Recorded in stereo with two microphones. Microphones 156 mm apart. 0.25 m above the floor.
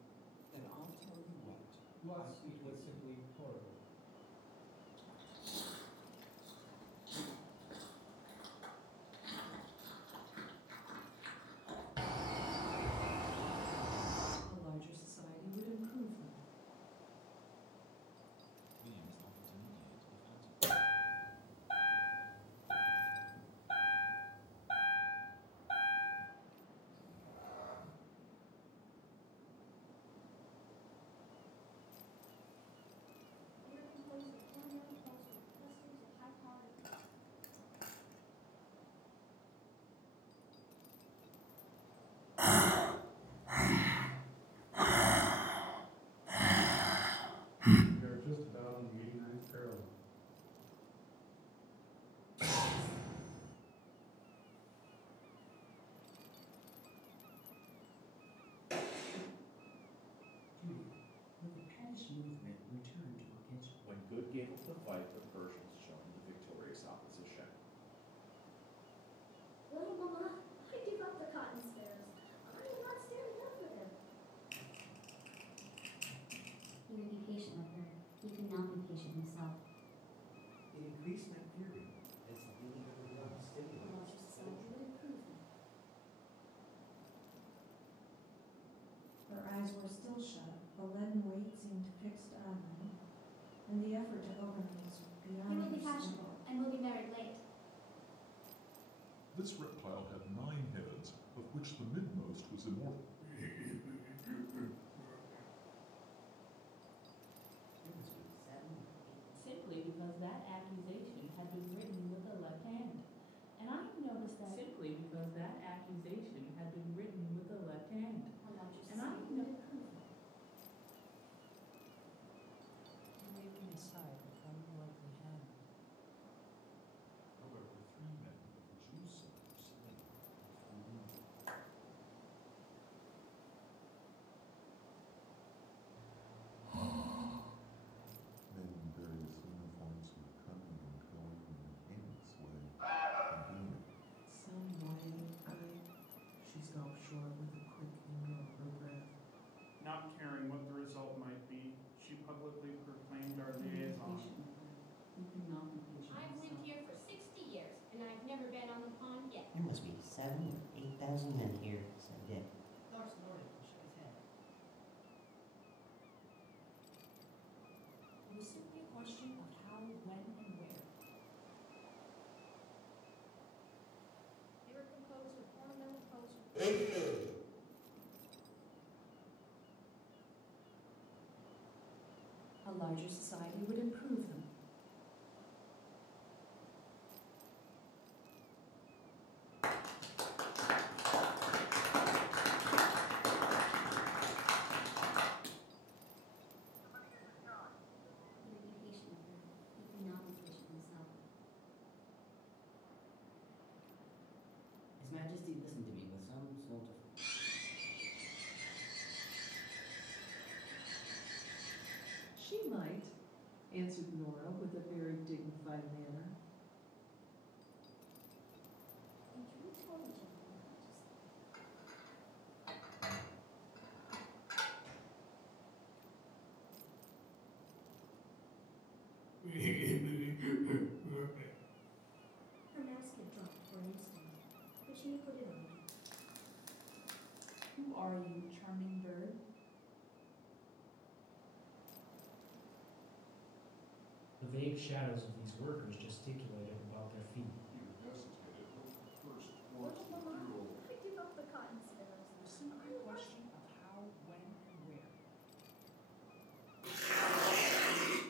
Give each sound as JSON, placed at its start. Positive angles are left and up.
{"t": 0.5, "sound": "a woman speaking", "side_deg": 40, "distance_m": 1.6}
{"t": 2.0, "sound": "a man speaking", "side_deg": 40, "distance_m": 1.2}
{"t": 5.0, "sound": "chewing", "side_deg": -25, "distance_m": 4.5}
{"t": 12.0, "sound": "a bird", "side_deg": -30, "distance_m": 1.6}
{"t": 14.5, "sound": "a woman speaking", "side_deg": -15, "distance_m": 3.5}
{"t": 18.8, "sound": "a man speaking", "side_deg": 40, "distance_m": 1.2}
{"t": 20.6, "sound": "a chime", "side_deg": 40, "distance_m": 1.2}
{"t": 26.9, "sound": "a cat meowing", "side_deg": 65, "distance_m": 1.5}
{"t": 33.6, "sound": "a woman speaking", "side_deg": -40, "distance_m": 2.5}
{"t": 36.8, "sound": "a dropped coin", "side_deg": 60, "distance_m": 0.9}
{"t": 42.4, "sound": "a gasp", "side_deg": -15, "distance_m": 0.7}
{"t": 47.9, "sound": "a man speaking", "side_deg": 25, "distance_m": 3.5}
{"t": 52.4, "sound": "an explosion", "side_deg": -25, "distance_m": 1.2}
{"t": 58.7, "sound": "a gunshot", "side_deg": 5, "distance_m": 2.5}
{"t": 60.6, "sound": "a woman speaking", "side_deg": 70, "distance_m": 3.0}
{"t": 63.8, "sound": "a man speaking", "side_deg": -35, "distance_m": 3.5}
{"t": 69.7, "sound": "a woman speaking", "side_deg": 30, "distance_m": 3.0}
{"t": 74.5, "sound": "typing on a keyboard", "side_deg": 55, "distance_m": 1.3}
{"t": 76.9, "sound": "a woman speaking", "side_deg": 5, "distance_m": 3.0}
{"t": 80.7, "sound": "a man speaking", "side_deg": 45, "distance_m": 3.0}
{"t": 83.8, "sound": "a woman speaking", "side_deg": -30, "distance_m": 4.5}
{"t": 89.3, "sound": "a woman speaking", "side_deg": 25, "distance_m": 3.0}
{"t": 95.5, "sound": "a woman speaking", "side_deg": 30, "distance_m": 3.0}
{"t": 99.3, "sound": "a man speaking", "side_deg": -25, "distance_m": 1.1}
{"t": 103.2, "sound": "laughter", "side_deg": -5, "distance_m": 2.5}
{"t": 107.8, "sound": "a man speaking", "side_deg": -10, "distance_m": 4.5}
{"t": 109.3, "sound": "a woman speaking", "side_deg": 35, "distance_m": 1.3}
{"t": 114.5, "sound": "a woman speaking", "side_deg": 0, "distance_m": 4.5}
{"t": 118.4, "sound": "a woman speaking", "side_deg": -15, "distance_m": 1.9}
{"t": 123.2, "sound": "a woman speaking", "side_deg": 0, "distance_m": 1.0}
{"t": 127.4, "sound": "a man speaking", "side_deg": -40, "distance_m": 2.5}
{"t": 131.5, "sound": "a clap", "side_deg": -45, "distance_m": 1.8}
{"t": 136.0, "sound": "breathing", "side_deg": -55, "distance_m": 0.6}
{"t": 138.5, "sound": "a man speaking", "side_deg": -20, "distance_m": 1.1}
{"t": 142.8, "sound": "an alarm", "side_deg": -30, "distance_m": 4.5}
{"t": 144.3, "sound": "a woman speaking", "side_deg": -15, "distance_m": 3.5}
{"t": 149.8, "sound": "a man speaking", "side_deg": -15, "distance_m": 2.0}
{"t": 153.6, "sound": "a woman speaking", "side_deg": 20, "distance_m": 3.0}
{"t": 156.1, "sound": "a woman speaking", "side_deg": -40, "distance_m": 2.5}
{"t": 159.5, "sound": "a man speaking", "side_deg": 45, "distance_m": 1.4}
{"t": 162.9, "sound": "a man speaking", "side_deg": -55, "distance_m": 2.5}
{"t": 168.3, "sound": "a woman speaking", "side_deg": 40, "distance_m": 1.9}
{"t": 174.7, "sound": "a woman speaking", "side_deg": 5, "distance_m": 1.5}
{"t": 176.6, "sound": "a blender", "side_deg": 0, "distance_m": 1.7}
{"t": 182.7, "sound": "a woman speaking", "side_deg": 15, "distance_m": 1.6}
{"t": 189.6, "sound": "a clap", "side_deg": 20, "distance_m": 2.5}
{"t": 195.4, "sound": "writing", "side_deg": -10, "distance_m": 4.0}
{"t": 196.8, "sound": "a man speaking", "side_deg": 25, "distance_m": 1.1}
{"t": 198.4, "sound": "a woman speaking", "side_deg": 5, "distance_m": 5.5}
{"t": 205.0, "sound": "a man speaking", "side_deg": 40, "distance_m": 2.0}
{"t": 207.2, "sound": "a bird", "side_deg": -30, "distance_m": 2.5}
{"t": 212.4, "sound": "a woman speaking", "side_deg": 0, "distance_m": 2.5}
{"t": 219.3, "sound": "a woman speaking", "side_deg": 5, "distance_m": 5.0}
{"t": 221.5, "sound": "dishes clattering", "side_deg": 25, "distance_m": 1.6}
{"t": 224.8, "sound": "a gunshot", "side_deg": -40, "distance_m": 5.0}
{"t": 229.4, "sound": "laughter", "side_deg": -50, "distance_m": 1.9}
{"t": 232.7, "sound": "a woman speaking", "side_deg": -30, "distance_m": 3.0}
{"t": 235.9, "sound": "frying", "side_deg": -25, "distance_m": 1.1}
{"t": 237.8, "sound": "a woman speaking", "side_deg": -50, "distance_m": 1.9}
{"t": 244.4, "sound": "a man speaking", "side_deg": 65, "distance_m": 3.0}
{"t": 247.7, "sound": "a man speaking", "side_deg": -35, "distance_m": 1.7}
{"t": 249.8, "sound": "a woman speaking", "side_deg": 20, "distance_m": 1.0}
{"t": 252.3, "sound": "a woman speaking", "side_deg": 5, "distance_m": 1.4}
{"t": 256.8, "sound": "tearing paper", "side_deg": -20, "distance_m": 3.5}